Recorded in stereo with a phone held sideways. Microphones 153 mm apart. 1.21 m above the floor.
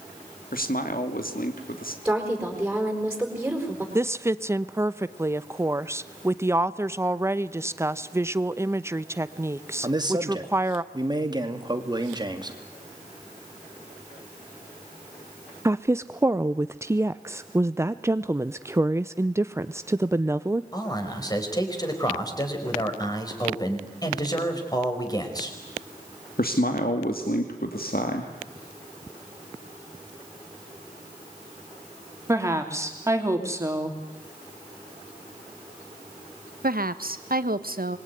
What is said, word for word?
Her smile was linked with this. Dorothy thought the island must look beautiful. But this fits in perfectly, of course, with the author's already discussed visual imagery techniques, On this which subject, require. We may again quote William James. Half his quarrel with T X was that gentleman's curious indifference to the benevolent. All on us as takes to the cross does it with our eyes open and deserves all we gets. Her smile was linked with a sigh. Perhaps. I hope so. Perhaps. I hope so.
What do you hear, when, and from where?
0.5 s a man speaking: 70° left (ahead or behind), 2.5 m
2.0 s a woman speaking: 5° right (ahead or behind), 5 m
4.0 s a woman speaking: 15° right (ahead or behind), 0.7 m
9.8 s a man speaking: 30° right (ahead or behind), 2.5 m
15.7 s a woman speaking: 20° right (ahead or behind), 0.5 m
20.7 s a man speaking: 25° left (ahead or behind), 5 m
26.4 s a man speaking: 75° left (ahead or behind), 2 m
32.3 s a woman speaking: 20° right (ahead or behind), 3 m
36.6 s a woman speaking: 70° right (ahead or behind), 1.5 m